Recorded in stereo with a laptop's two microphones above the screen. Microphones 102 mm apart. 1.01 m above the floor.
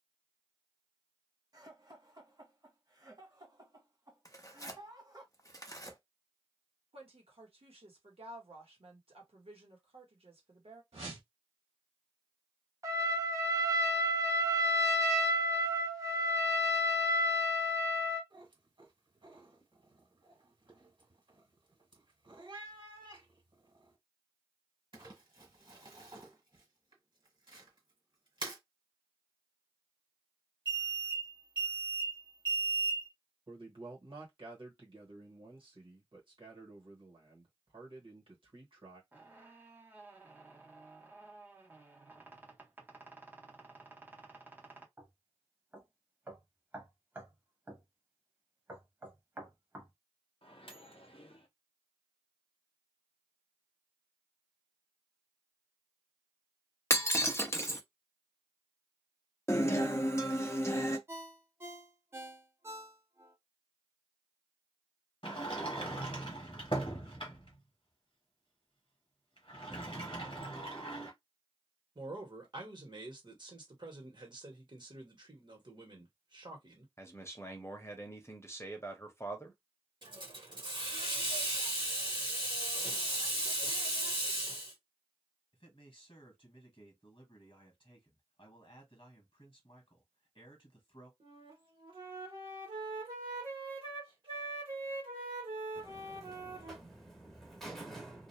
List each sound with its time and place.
1.5 s laughter: 40° right (ahead or behind), 1.4 m
4.2 s tearing paper: 35° left (ahead or behind), 0.6 m
6.9 s a woman speaking: 70° right (ahead or behind), 1.1 m
10.9 s a whoosh: 75° right (ahead or behind), 1.2 m
12.8 s a trumpet: 35° right (ahead or behind), 0.6 m
18.3 s a cat meowing: 55° right (ahead or behind), 1.5 m
24.9 s crumpling: 50° right (ahead or behind), 1.5 m
30.6 s an alarm: 50° right (ahead or behind), 1.6 m
33.5 s a man speaking: 55° right (ahead or behind), 1.3 m
39.1 s a squeak: 20° right (ahead or behind), 0.5 m
45.0 s knocking: 20° right (ahead or behind), 0.7 m
50.4 s a microwave: 65° left (ahead or behind), 0.5 m
56.9 s breaking glass: 25° left (ahead or behind), 0.5 m
59.5 s a guitar: 25° left (ahead or behind), 0.5 m
61.1 s a ringtone: 25° right (ahead or behind), 0.5 m
65.2 s a sliding door: 60° left (ahead or behind), 0.9 m
72.0 s a man speaking: 50° right (ahead or behind), 1.3 m
77.0 s a man speaking: 25° left (ahead or behind), 0.6 m
80.0 s a hiss: 50° right (ahead or behind), 1.3 m
85.5 s a man speaking: 55° left (ahead or behind), 1.0 m
91.2 s a flute: 55° right (ahead or behind), 1.2 m
95.8 s a buzzer: 5° left (ahead or behind), 1.0 m